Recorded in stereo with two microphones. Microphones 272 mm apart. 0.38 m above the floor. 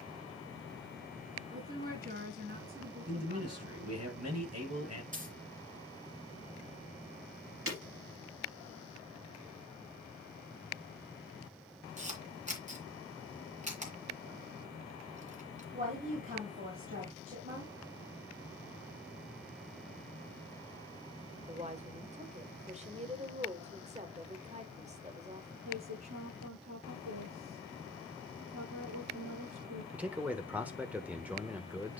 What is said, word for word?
Open-ware jars are not suitable. In the ministry, we have many able and... What have you come for, Striped Chipmunk? The wise woman took it, for she made it a rule to accept every kindness that was offered. Place a trunk on top of this. Cover it with another strip. To take away the prospect of the enjoyment of goods,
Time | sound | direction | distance
1.5 | a woman speaking | 35° right (ahead or behind) | 4.5 m
3.1 | a man speaking | 65° right (ahead or behind) | 6 m
5.1 | a dropped coin | 30° right (ahead or behind) | 1.7 m
7.7 | breaking glass | 50° right (ahead or behind) | 3 m
12.0 | a camera shutter | 25° right (ahead or behind) | 2.5 m
15.7 | a woman speaking | 30° right (ahead or behind) | 4 m
21.5 | a woman speaking | 25° right (ahead or behind) | 1.3 m
25.6 | a woman speaking | 75° right (ahead or behind) | 7.5 m
29.9 | a man speaking | 5° right (ahead or behind) | 1.1 m